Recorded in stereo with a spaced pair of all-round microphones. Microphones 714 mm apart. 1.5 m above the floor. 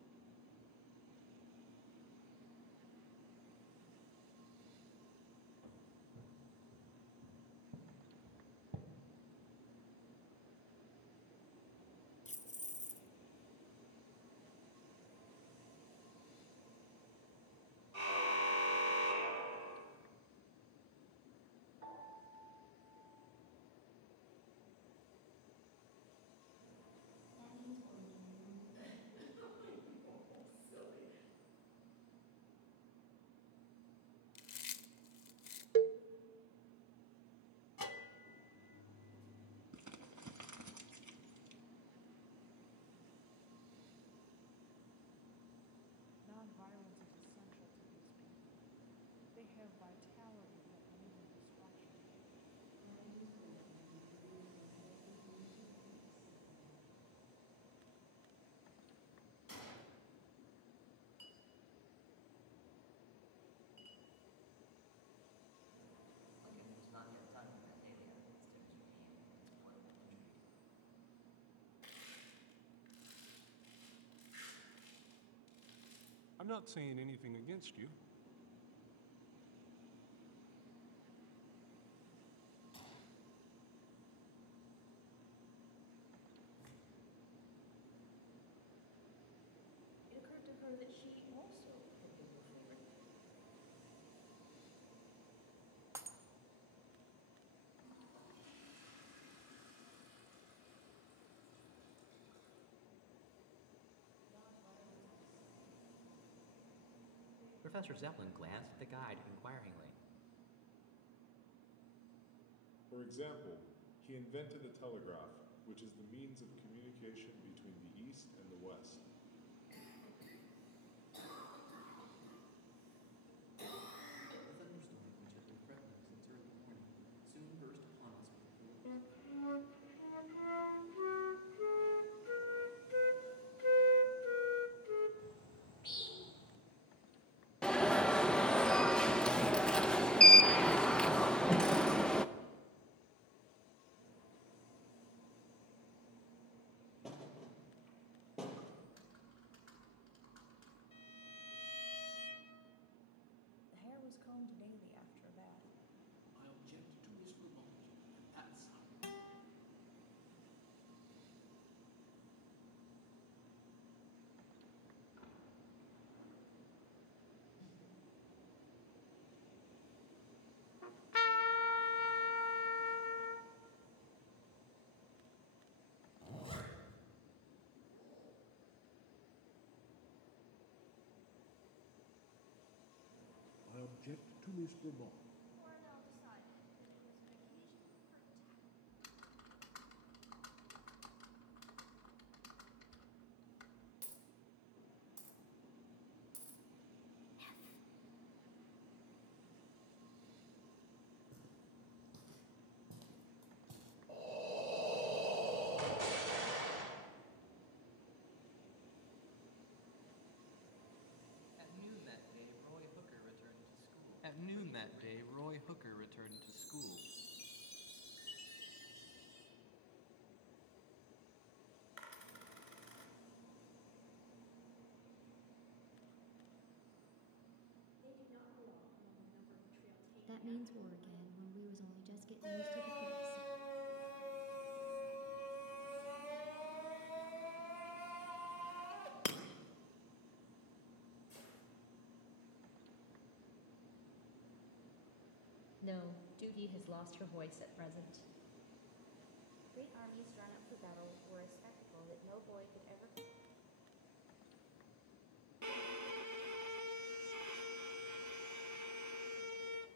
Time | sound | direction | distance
5.6 | footsteps | 45° right (ahead or behind) | 6 m
12.2 | keys jangling | 10° left (ahead or behind) | 0.6 m
17.9 | a car horn | 50° right (ahead or behind) | 5 m
21.8 | a piano | 45° right (ahead or behind) | 6 m
27.4 | a woman speaking | 5° left (ahead or behind) | 10 m
28.7 | a giggle | 15° left (ahead or behind) | 7.5 m
34.4 | chewing | 75° left (ahead or behind) | 0.7 m
35.8 | a cowbell | 55° right (ahead or behind) | 0.5 m
37.8 | a bell | 30° left (ahead or behind) | 0.7 m
39.7 | crumpling | 25° right (ahead or behind) | 1.0 m
46.2 | a woman speaking | centre (ahead or behind) | 2 m
52.8 | a woman speaking | 20° right (ahead or behind) | 4.5 m
59.5 | a gunshot | 30° left (ahead or behind) | 3 m
61.2 | a clink | 25° left (ahead or behind) | 3.5 m
66.4 | a man speaking | 25° right (ahead or behind) | 6.5 m
71.8 | crushing | 45° left (ahead or behind) | 4.5 m
76.4 | a man speaking | 50° right (ahead or behind) | 0.6 m
82.7 | a gunshot | 10° left (ahead or behind) | 1.6 m
86.6 | tearing paper | 40° left (ahead or behind) | 5 m
90.1 | a woman speaking | 40° left (ahead or behind) | 2.5 m
96.0 | breaking glass | 5° right (ahead or behind) | 1.1 m
97.8 | a toilet flushing | 50° left (ahead or behind) | 6 m
104.3 | a woman speaking | 5° right (ahead or behind) | 9 m
107.6 | a man speaking | 85° right | 1.3 m
112.9 | a man speaking | 10° left (ahead or behind) | 2 m
119.7 | a cough | 50° left (ahead or behind) | 9 m
124.5 | a man speaking | 15° right (ahead or behind) | 3.5 m
128.8 | a flute | 45° left (ahead or behind) | 1.1 m
135.2 | a bird | 50° left (ahead or behind) | 3.5 m
137.6 | an alarm | centre (ahead or behind) | 0.7 m
147.0 | a thud | centre (ahead or behind) | 5.5 m
148.8 | typing on a keyboard | 15° right (ahead or behind) | 4 m
150.9 | a violin | 65° left (ahead or behind) | 1.8 m
153.7 | a woman speaking | 45° left (ahead or behind) | 1.7 m
156.3 | a man speaking | 25° right (ahead or behind) | 3.5 m
159.0 | a guitar | 50° left (ahead or behind) | 1.2 m
165.2 | a splash | 75° left (ahead or behind) | 3.5 m
167.6 | a snare drum | 60° left (ahead or behind) | 6.5 m
170.8 | a trumpet | 55° left (ahead or behind) | 1.2 m
176.2 | a zipper | 5° left (ahead or behind) | 3.5 m
177.9 | a man speaking | 30° left (ahead or behind) | 5 m
183.7 | a man speaking | 15° left (ahead or behind) | 0.8 m
185.6 | a woman speaking | 35° left (ahead or behind) | 3.5 m
188.9 | typing on a keyboard | 45° left (ahead or behind) | 1.1 m
192.9 | a dropped coin | 45° right (ahead or behind) | 2.5 m
197.4 | whispering | 55° left (ahead or behind) | 0.8 m
201.3 | footsteps | 20° right (ahead or behind) | 3 m
204.1 | breathing | 65° right (ahead or behind) | 2 m
205.8 | an explosion | 60° right (ahead or behind) | 2.5 m
211.6 | a man speaking | 35° right (ahead or behind) | 1.9 m
214.2 | a man speaking | 30° left (ahead or behind) | 1.0 m
216.2 | a chime | 25° left (ahead or behind) | 4 m
222.0 | a dropped coin | 50° right (ahead or behind) | 2.5 m
228.0 | a woman speaking | 15° right (ahead or behind) | 4 m
230.3 | a woman speaking | 15° right (ahead or behind) | 1.6 m
232.4 | a shout | 70° left (ahead or behind) | 5.5 m
239.2 | breaking glass | 65° left (ahead or behind) | 1.6 m
241.3 | a gunshot | 60° left (ahead or behind) | 8 m
245.8 | a woman speaking | 65° left (ahead or behind) | 1.0 m
249.7 | a woman speaking | 65° right (ahead or behind) | 1.1 m
253.2 | a guitar | 10° right (ahead or behind) | 0.5 m
255.6 | a violin | 25° right (ahead or behind) | 1.0 m